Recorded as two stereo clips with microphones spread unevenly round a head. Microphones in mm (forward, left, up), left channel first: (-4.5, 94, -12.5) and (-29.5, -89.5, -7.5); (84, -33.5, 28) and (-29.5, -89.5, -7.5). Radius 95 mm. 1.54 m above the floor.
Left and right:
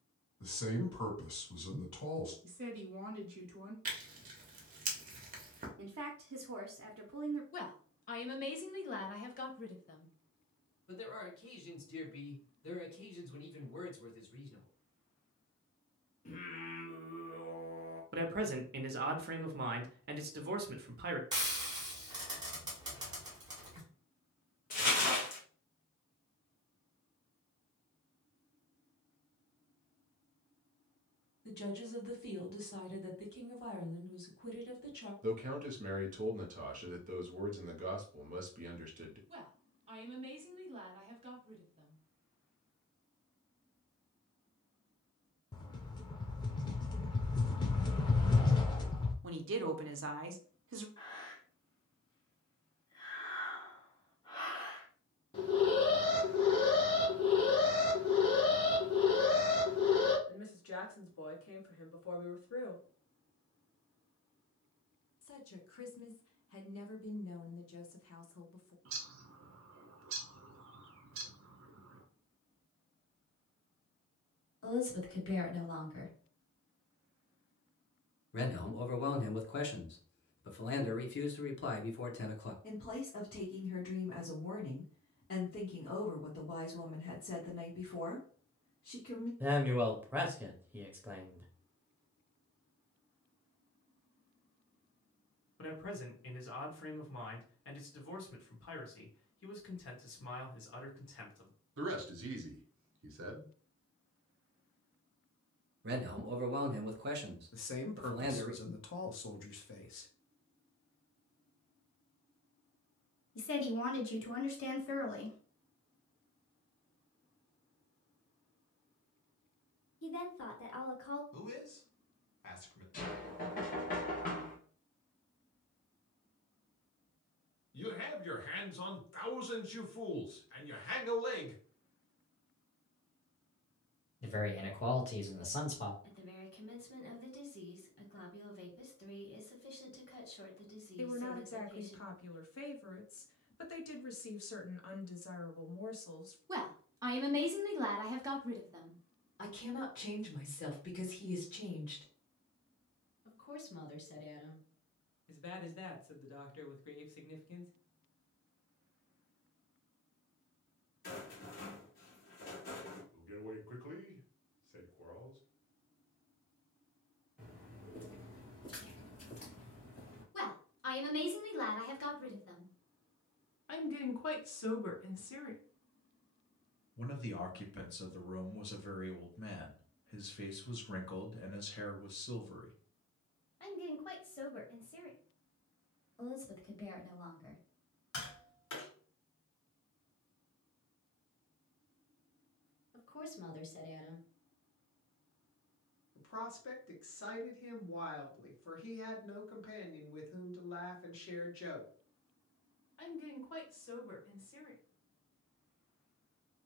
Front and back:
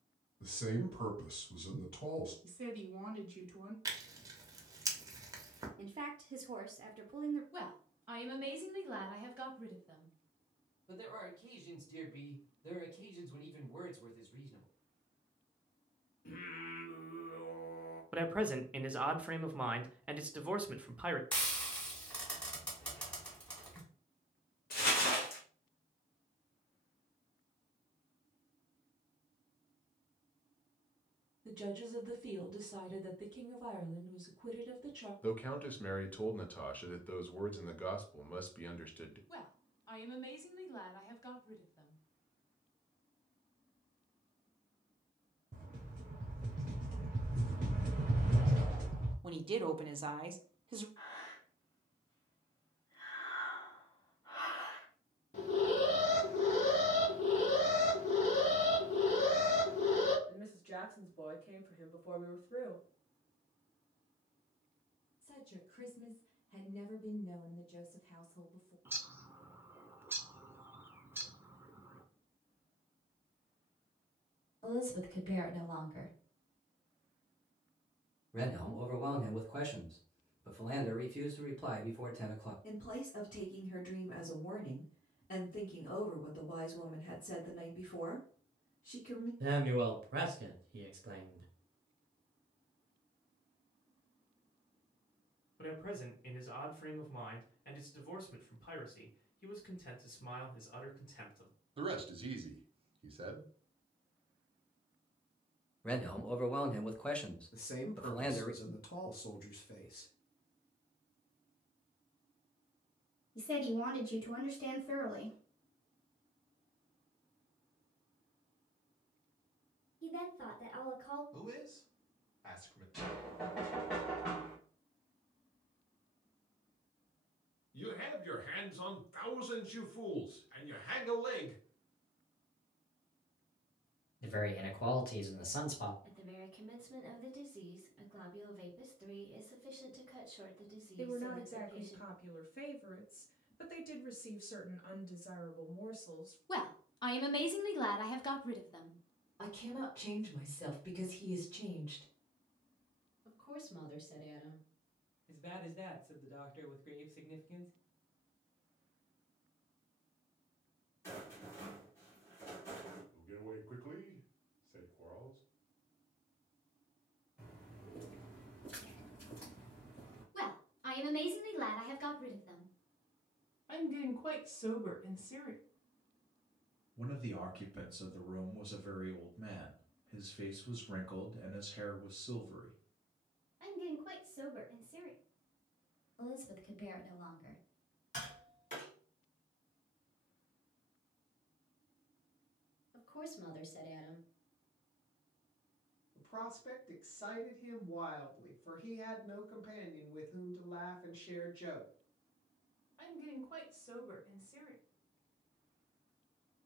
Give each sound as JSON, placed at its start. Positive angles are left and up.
{"t": 0.4, "sound": "a man speaking", "azimuth_deg": 65, "distance_m": 1.7}
{"t": 2.4, "sound": "a woman speaking", "azimuth_deg": -140, "distance_m": 0.7}
{"t": 3.9, "sound": "tearing paper", "azimuth_deg": -85, "distance_m": 0.7}
{"t": 5.8, "sound": "a woman speaking", "azimuth_deg": -110, "distance_m": 0.5}
{"t": 7.5, "sound": "a woman speaking", "azimuth_deg": 130, "distance_m": 0.9}
{"t": 10.9, "sound": "a man speaking", "azimuth_deg": 100, "distance_m": 1.5}
{"t": 16.2, "sound": "singing", "azimuth_deg": 25, "distance_m": 0.5}
{"t": 18.1, "sound": "a man speaking", "azimuth_deg": -65, "distance_m": 0.6}
{"t": 21.3, "sound": "frying", "azimuth_deg": -35, "distance_m": 1.3}
{"t": 24.7, "sound": "crumpling", "azimuth_deg": 35, "distance_m": 1.0}
{"t": 31.4, "sound": "a woman speaking", "azimuth_deg": 115, "distance_m": 1.4}
{"t": 35.2, "sound": "a man speaking", "azimuth_deg": -50, "distance_m": 0.6}
{"t": 39.3, "sound": "a woman speaking", "azimuth_deg": -35, "distance_m": 1.0}
{"t": 45.5, "sound": "a rattle", "azimuth_deg": 150, "distance_m": 0.5}
{"t": 49.2, "sound": "a woman speaking", "azimuth_deg": -115, "distance_m": 0.5}
{"t": 51.0, "sound": "breathing", "azimuth_deg": 25, "distance_m": 0.8}
{"t": 55.3, "sound": "an alarm", "azimuth_deg": 40, "distance_m": 0.5}
{"t": 60.3, "sound": "a woman speaking", "azimuth_deg": 80, "distance_m": 1.1}
{"t": 65.2, "sound": "a woman speaking", "azimuth_deg": 90, "distance_m": 0.8}
{"t": 68.8, "sound": "a bird", "azimuth_deg": -75, "distance_m": 0.5}
{"t": 74.6, "sound": "a woman speaking", "azimuth_deg": 85, "distance_m": 1.6}
{"t": 78.3, "sound": "a man speaking", "azimuth_deg": 105, "distance_m": 0.8}
{"t": 82.6, "sound": "a woman speaking", "azimuth_deg": 35, "distance_m": 0.8}
{"t": 89.4, "sound": "a man speaking", "azimuth_deg": 180, "distance_m": 0.5}
{"t": 95.6, "sound": "a man speaking", "azimuth_deg": 55, "distance_m": 1.1}
{"t": 101.8, "sound": "a man speaking", "azimuth_deg": -100, "distance_m": 0.7}
{"t": 105.8, "sound": "a man speaking", "azimuth_deg": -60, "distance_m": 0.7}
{"t": 107.5, "sound": "a man speaking", "azimuth_deg": 60, "distance_m": 0.7}
{"t": 113.3, "sound": "a woman speaking", "azimuth_deg": 85, "distance_m": 1.0}
{"t": 120.0, "sound": "a woman speaking", "azimuth_deg": 70, "distance_m": 1.2}
{"t": 121.3, "sound": "a man speaking", "azimuth_deg": 120, "distance_m": 1.4}
{"t": 122.9, "sound": "knocking", "azimuth_deg": 100, "distance_m": 0.9}
{"t": 127.7, "sound": "a man speaking", "azimuth_deg": 50, "distance_m": 1.1}
{"t": 134.2, "sound": "a man speaking", "azimuth_deg": 25, "distance_m": 0.9}
{"t": 136.0, "sound": "a woman speaking", "azimuth_deg": 115, "distance_m": 1.4}
{"t": 141.0, "sound": "a woman speaking", "azimuth_deg": 60, "distance_m": 0.7}
{"t": 146.5, "sound": "a woman speaking", "azimuth_deg": -25, "distance_m": 0.7}
{"t": 149.4, "sound": "a woman speaking", "azimuth_deg": 105, "distance_m": 1.4}
{"t": 153.2, "sound": "a woman speaking", "azimuth_deg": 115, "distance_m": 1.5}
{"t": 155.3, "sound": "a man speaking", "azimuth_deg": 75, "distance_m": 0.9}
{"t": 161.0, "sound": "a rattle", "azimuth_deg": 75, "distance_m": 1.5}
{"t": 163.1, "sound": "a man speaking", "azimuth_deg": 110, "distance_m": 1.2}
{"t": 167.4, "sound": "footsteps", "azimuth_deg": -25, "distance_m": 1.5}
{"t": 170.3, "sound": "a woman speaking", "azimuth_deg": 65, "distance_m": 1.4}
{"t": 173.7, "sound": "a woman speaking", "azimuth_deg": 95, "distance_m": 0.9}
{"t": 177.0, "sound": "a man speaking", "azimuth_deg": 115, "distance_m": 1.1}
{"t": 183.6, "sound": "a woman speaking", "azimuth_deg": 145, "distance_m": 0.7}
{"t": 186.2, "sound": "a woman speaking", "azimuth_deg": 10, "distance_m": 0.9}
{"t": 188.1, "sound": "tapping", "azimuth_deg": 65, "distance_m": 1.4}
{"t": 192.9, "sound": "a woman speaking", "azimuth_deg": 30, "distance_m": 0.9}
{"t": 196.2, "sound": "a woman speaking", "azimuth_deg": 85, "distance_m": 1.2}
{"t": 203.0, "sound": "a woman speaking", "azimuth_deg": 105, "distance_m": 1.5}